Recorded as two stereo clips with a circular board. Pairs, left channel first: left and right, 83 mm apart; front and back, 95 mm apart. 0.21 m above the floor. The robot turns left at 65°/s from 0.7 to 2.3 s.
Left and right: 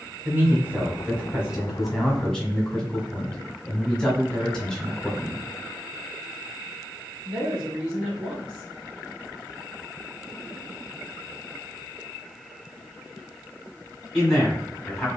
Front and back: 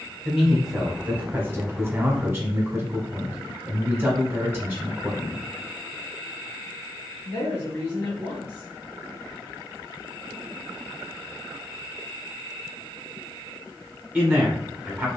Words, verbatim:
The media felt that the president was now approaching the critical point and redoubled their attention accordingly. There is a reason at once. In there.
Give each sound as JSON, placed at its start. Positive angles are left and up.
{"t": 0.2, "sound": "a man speaking", "azimuth_deg": -100, "distance_m": 1.0}
{"t": 7.2, "sound": "a woman speaking", "azimuth_deg": -30, "distance_m": 1.4}
{"t": 14.1, "sound": "a man speaking", "azimuth_deg": 160, "distance_m": 1.1}